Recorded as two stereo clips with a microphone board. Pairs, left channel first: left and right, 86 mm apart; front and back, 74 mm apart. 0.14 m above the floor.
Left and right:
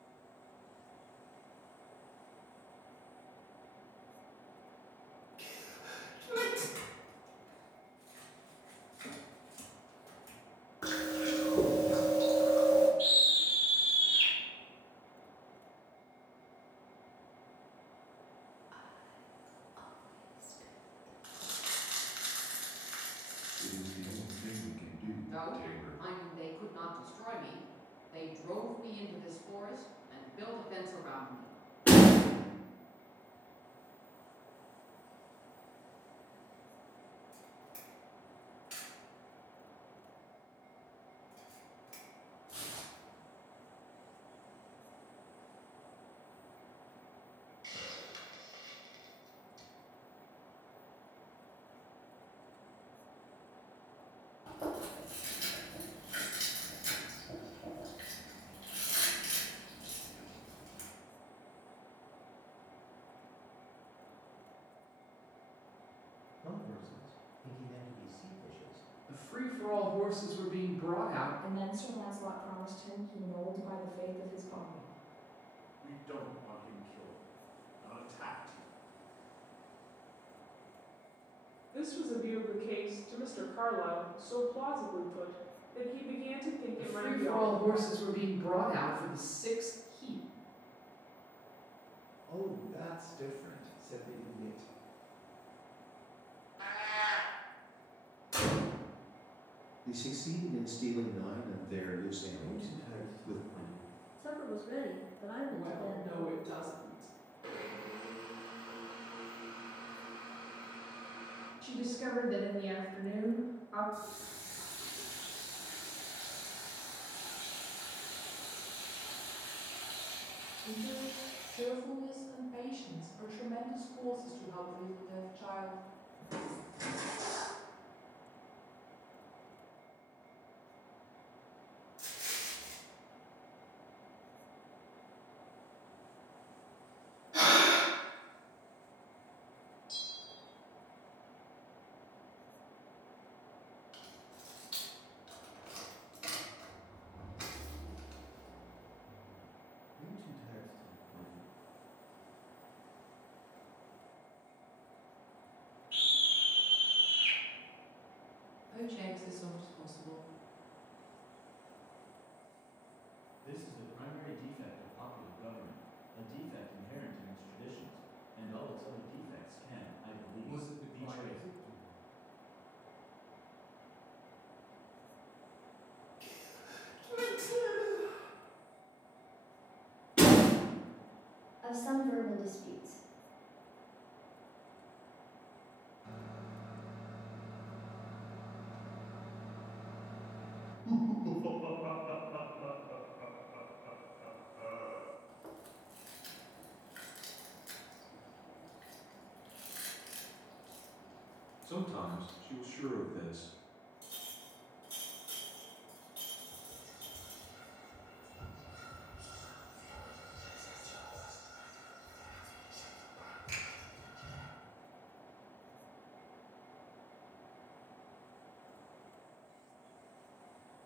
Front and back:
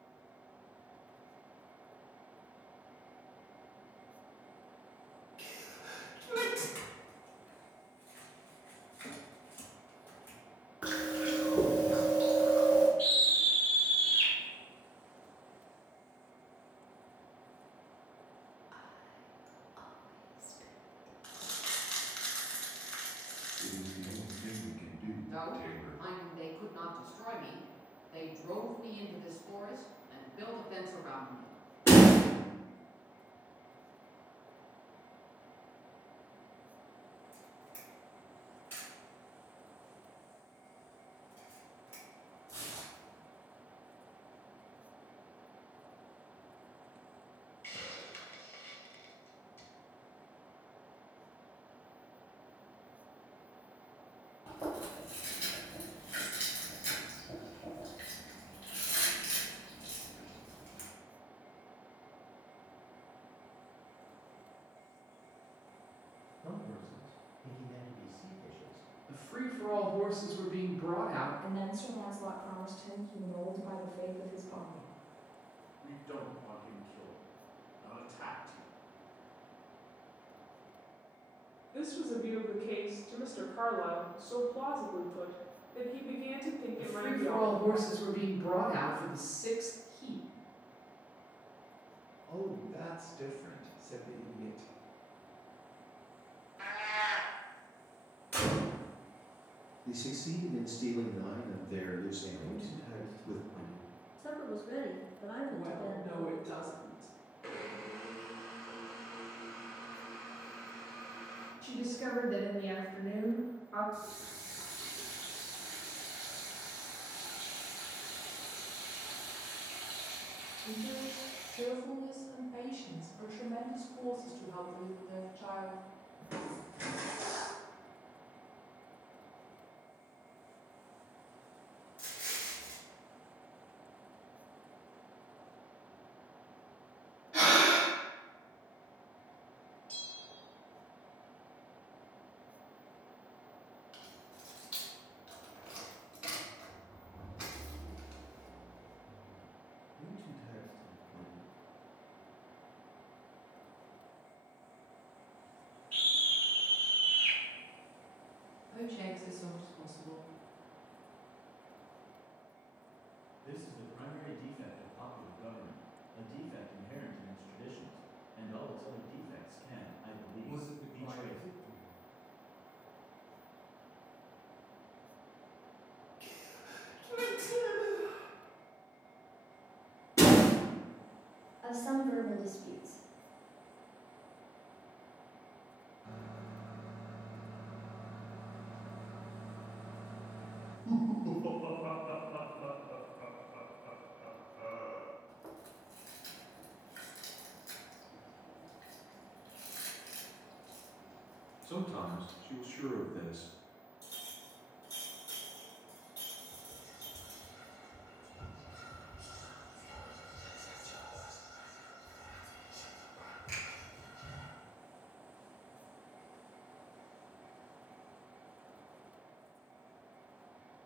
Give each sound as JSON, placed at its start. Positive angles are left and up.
{"t": 5.4, "sound": "a sneeze", "azimuth_deg": -105, "distance_m": 1.3}
{"t": 6.8, "sound": "a clink", "azimuth_deg": -55, "distance_m": 1.3}
{"t": 10.8, "sound": "chewing", "azimuth_deg": 120, "distance_m": 0.8}
{"t": 13.0, "sound": "a scream", "azimuth_deg": -55, "distance_m": 1.2}
{"t": 18.7, "sound": "whispering", "azimuth_deg": -70, "distance_m": 1.2}
{"t": 21.2, "sound": "crumpling", "azimuth_deg": -45, "distance_m": 0.6}
{"t": 23.6, "sound": "a man speaking", "azimuth_deg": 0, "distance_m": 1.1}
{"t": 25.3, "sound": "a woman speaking", "azimuth_deg": 110, "distance_m": 1.8}
{"t": 31.9, "sound": "a door slam", "azimuth_deg": 30, "distance_m": 0.9}
{"t": 37.3, "sound": "a camera shutter", "azimuth_deg": -20, "distance_m": 1.8}
{"t": 42.5, "sound": "tearing paper", "azimuth_deg": -15, "distance_m": 0.9}
{"t": 47.6, "sound": "a hiss", "azimuth_deg": -60, "distance_m": 0.5}
{"t": 54.5, "sound": "chewing", "azimuth_deg": -50, "distance_m": 1.8}
{"t": 66.4, "sound": "a man speaking", "azimuth_deg": -45, "distance_m": 2.0}
{"t": 69.1, "sound": "a woman speaking", "azimuth_deg": 65, "distance_m": 1.3}
{"t": 71.4, "sound": "a woman speaking", "azimuth_deg": -80, "distance_m": 1.9}
{"t": 75.8, "sound": "a man speaking", "azimuth_deg": 10, "distance_m": 1.2}
{"t": 81.7, "sound": "a woman speaking", "azimuth_deg": -50, "distance_m": 1.7}
{"t": 86.8, "sound": "a woman speaking", "azimuth_deg": 25, "distance_m": 1.7}
{"t": 92.3, "sound": "a woman speaking", "azimuth_deg": -105, "distance_m": 1.5}
{"t": 96.6, "sound": "a cat meowing", "azimuth_deg": -100, "distance_m": 0.6}
{"t": 98.3, "sound": "a gunshot", "azimuth_deg": 55, "distance_m": 1.1}
{"t": 99.8, "sound": "a man speaking", "azimuth_deg": -5, "distance_m": 1.6}
{"t": 102.4, "sound": "a man speaking", "azimuth_deg": -60, "distance_m": 1.1}
{"t": 104.2, "sound": "a woman speaking", "azimuth_deg": 65, "distance_m": 1.2}
{"t": 105.5, "sound": "a woman speaking", "azimuth_deg": -70, "distance_m": 1.9}
{"t": 107.4, "sound": "a blender", "azimuth_deg": -85, "distance_m": 0.8}
{"t": 111.6, "sound": "a woman speaking", "azimuth_deg": -10, "distance_m": 1.6}
{"t": 113.9, "sound": "a running tap", "azimuth_deg": 115, "distance_m": 0.9}
{"t": 120.6, "sound": "a woman speaking", "azimuth_deg": 20, "distance_m": 1.4}
{"t": 126.2, "sound": "crushing", "azimuth_deg": -120, "distance_m": 0.7}
{"t": 132.0, "sound": "an explosion", "azimuth_deg": -70, "distance_m": 1.2}
{"t": 137.3, "sound": "breathing", "azimuth_deg": -70, "distance_m": 1.8}
{"t": 139.9, "sound": "a bell", "azimuth_deg": 65, "distance_m": 0.5}
{"t": 143.9, "sound": "keys jangling", "azimuth_deg": -145, "distance_m": 0.8}
{"t": 150.0, "sound": "a man speaking", "azimuth_deg": -70, "distance_m": 1.8}
{"t": 155.9, "sound": "a scream", "azimuth_deg": -45, "distance_m": 1.2}
{"t": 158.7, "sound": "a woman speaking", "azimuth_deg": -10, "distance_m": 1.4}
{"t": 163.4, "sound": "a man speaking", "azimuth_deg": 60, "distance_m": 1.4}
{"t": 170.4, "sound": "a man speaking", "azimuth_deg": -20, "distance_m": 2.0}
{"t": 176.2, "sound": "a sneeze", "azimuth_deg": -55, "distance_m": 1.5}
{"t": 180.2, "sound": "a door slam", "azimuth_deg": 15, "distance_m": 1.5}
{"t": 181.6, "sound": "a woman speaking", "azimuth_deg": 60, "distance_m": 1.5}
{"t": 186.0, "sound": "a microwave", "azimuth_deg": 180, "distance_m": 0.8}
{"t": 190.8, "sound": "laughter", "azimuth_deg": 145, "distance_m": 1.5}
{"t": 195.3, "sound": "chewing", "azimuth_deg": 0, "distance_m": 0.7}
{"t": 201.6, "sound": "a man speaking", "azimuth_deg": -70, "distance_m": 1.4}
{"t": 204.0, "sound": "a clink", "azimuth_deg": -30, "distance_m": 1.8}
{"t": 206.5, "sound": "whispering", "azimuth_deg": -40, "distance_m": 1.8}
{"t": 213.5, "sound": "a finger snap", "azimuth_deg": -40, "distance_m": 1.6}